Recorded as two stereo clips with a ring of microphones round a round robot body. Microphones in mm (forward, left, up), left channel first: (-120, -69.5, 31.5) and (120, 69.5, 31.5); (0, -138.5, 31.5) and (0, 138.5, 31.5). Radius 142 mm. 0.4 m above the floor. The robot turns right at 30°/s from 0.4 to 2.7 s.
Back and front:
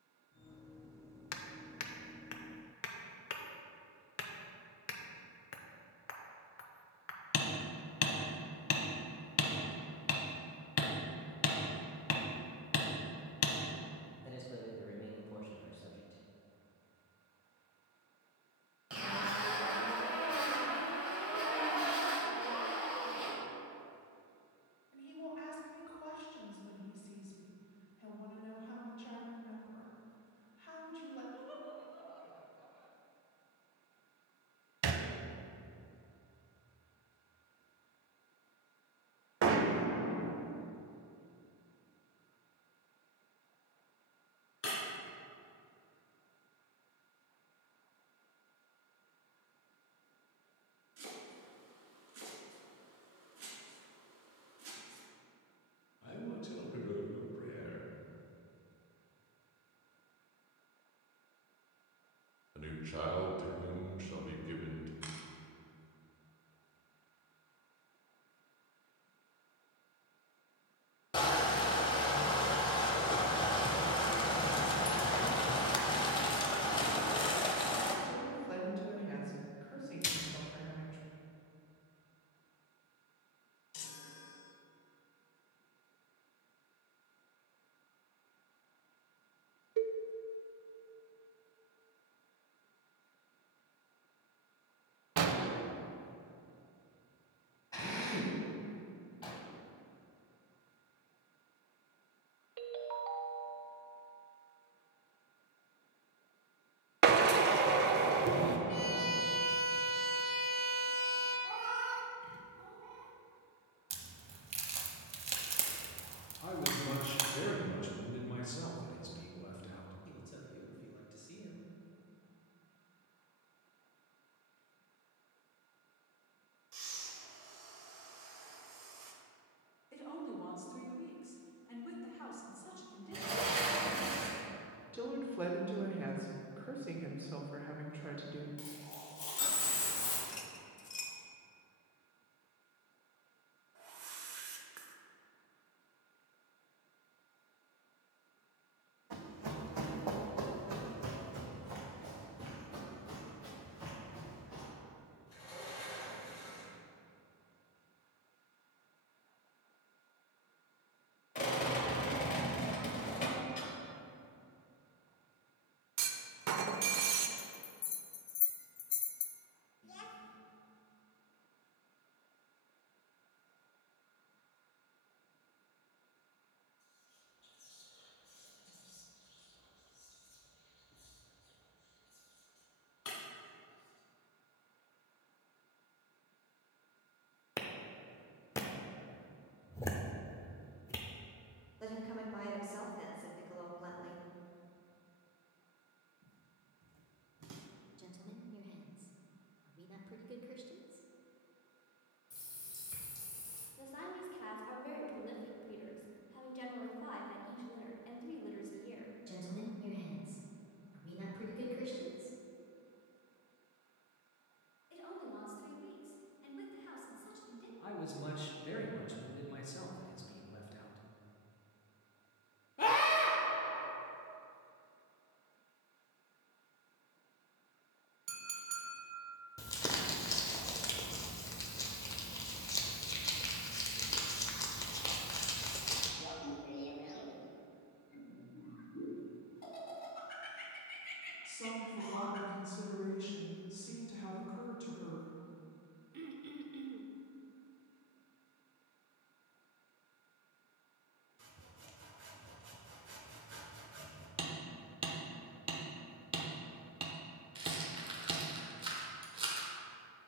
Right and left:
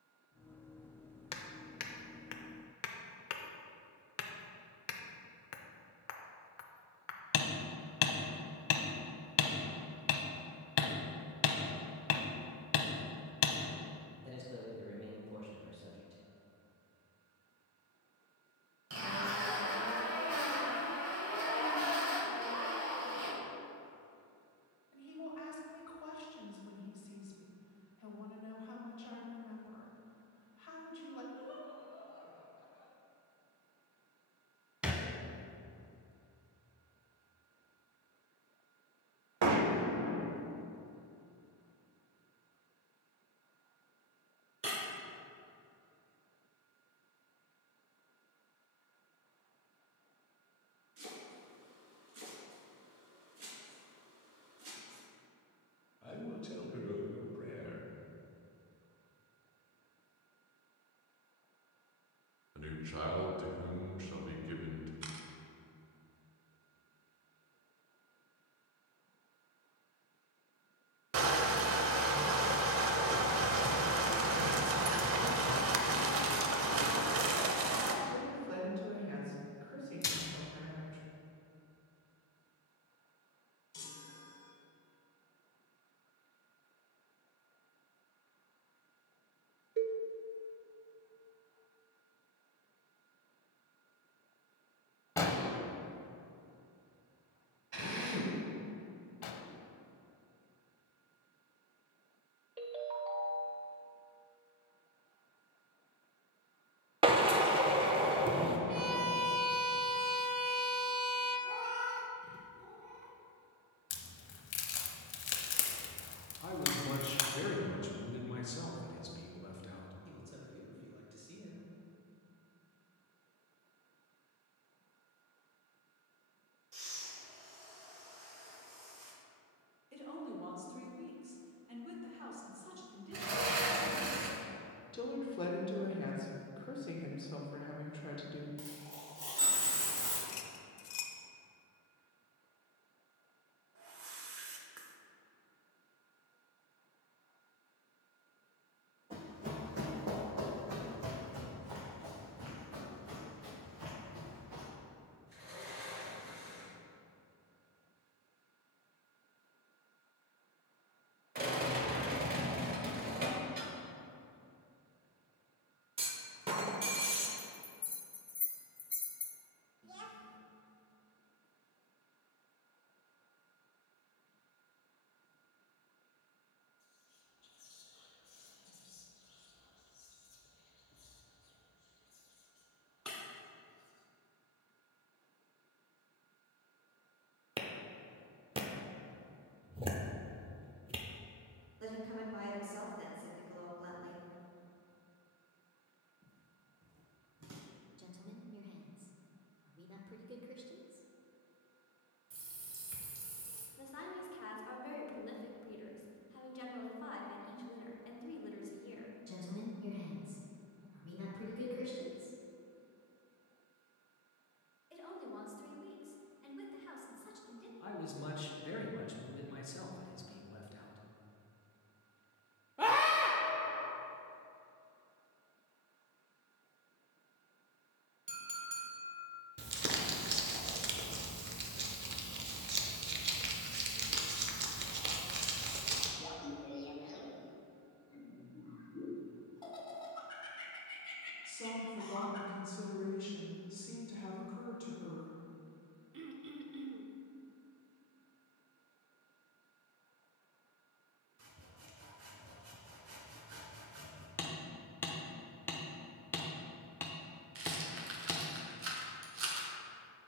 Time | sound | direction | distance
1.3 | hammering | 155° right | 0.7 m
7.3 | hammering | 105° right | 0.7 m
14.2 | a man speaking | 135° left | 0.9 m
18.9 | a zipper | 115° left | 2.5 m
24.9 | a woman speaking | 95° right | 1.8 m
31.3 | laughter | 60° right | 1.2 m
34.8 | a thud | 5° left | 0.6 m
39.4 | hammering | 70° left | 0.8 m
44.6 | breaking glass | 160° left | 2.5 m
51.0 | chopping | 70° left | 2 m
56.0 | a man speaking | 175° right | 1.6 m
62.5 | a man speaking | 85° left | 1.0 m
65.0 | a camera shutter | 110° left | 0.7 m
71.1 | crushing | 135° left | 0.5 m
78.0 | a woman speaking | 120° left | 2.5 m
80.0 | a splash | 150° right | 0.7 m
83.7 | a chime | 165° right | 0.6 m
89.8 | a cowbell | 35° left | 0.6 m
95.2 | an explosion | 10° right | 0.6 m
97.7 | a drill | 130° left | 1.4 m
99.2 | an explosion | 75° right | 0.6 m
102.6 | a ringtone | 20° left | 0.7 m
107.0 | a drill | 30° left | 0.5 m
108.7 | a violin | 145° left | 2.5 m
111.4 | a cat meowing | 25° left | 1.1 m
113.9 | a crack | 40° right | 0.8 m
116.4 | a man speaking | 105° right | 1.2 m
120.0 | a man speaking | 155° left | 1.4 m
126.7 | breathing | 25° left | 1.2 m
129.9 | a woman speaking | 135° left | 1.3 m
133.1 | a sliding door | 100° left | 0.9 m
134.9 | a woman speaking | 45° right | 0.9 m
138.6 | a dropped coin | 170° left | 1.9 m
140.3 | cutlery clinking | 85° right | 0.7 m
143.8 | a whoosh | 55° left | 0.8 m
149.1 | running footsteps | 20° left | 1.8 m
155.3 | a sliding door | 170° left | 2 m
161.3 | a rattle | 145° left | 1.0 m
166.0 | a clunk | 20° left | 0.6 m
167.4 | a bell | 175° right | 0.6 m
169.8 | a child speaking | 160° left | 0.7 m
176.8 | whispering | 110° right | 1.1 m
183.1 | breaking glass | 175° right | 1.5 m
187.6 | a clap | 140° left | 0.6 m
191.8 | a woman speaking | 115° left | 1.1 m
196.2 | footsteps | 30° left | 1.9 m
198.0 | a woman speaking | 60° left | 0.8 m
202.3 | a running tap | 135° left | 1.1 m
203.8 | a woman speaking | 95° right | 1.1 m
209.3 | a woman speaking | 95° left | 2 m
214.9 | a woman speaking | straight behind | 1.7 m
217.8 | a man speaking | 115° right | 1.2 m
222.8 | a scream | 170° left | 0.9 m
228.3 | a clink | 30° left | 1.1 m
229.6 | crumpling | 135° left | 0.7 m
236.2 | laughter | 150° right | 1.3 m
241.4 | a woman speaking | 130° right | 1.3 m
246.1 | throat clearing | 70° left | 0.7 m
251.4 | sawing | 65° left | 1.2 m
254.4 | hammering | 15° right | 0.8 m
257.6 | a rattle | 95° left | 1.1 m